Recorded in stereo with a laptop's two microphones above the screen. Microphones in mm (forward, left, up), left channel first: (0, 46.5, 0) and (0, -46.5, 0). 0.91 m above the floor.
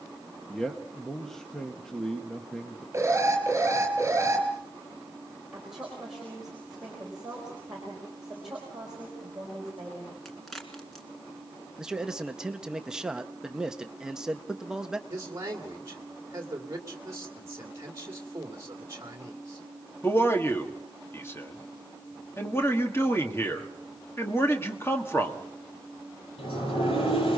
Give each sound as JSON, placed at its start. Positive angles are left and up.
{"t": 0.5, "sound": "a man speaking", "side_deg": 5, "distance_m": 1.3}
{"t": 2.9, "sound": "an alarm", "side_deg": -30, "distance_m": 4.5}
{"t": 5.5, "sound": "a woman speaking", "side_deg": -5, "distance_m": 4.5}
{"t": 10.2, "sound": "a crack", "side_deg": 0, "distance_m": 1.8}
{"t": 11.8, "sound": "a man speaking", "side_deg": -5, "distance_m": 0.8}
{"t": 15.1, "sound": "a man speaking", "side_deg": -30, "distance_m": 2.0}
{"t": 20.0, "sound": "a man speaking", "side_deg": 25, "distance_m": 1.6}
{"t": 26.4, "sound": "a sliding door", "side_deg": 85, "distance_m": 6.5}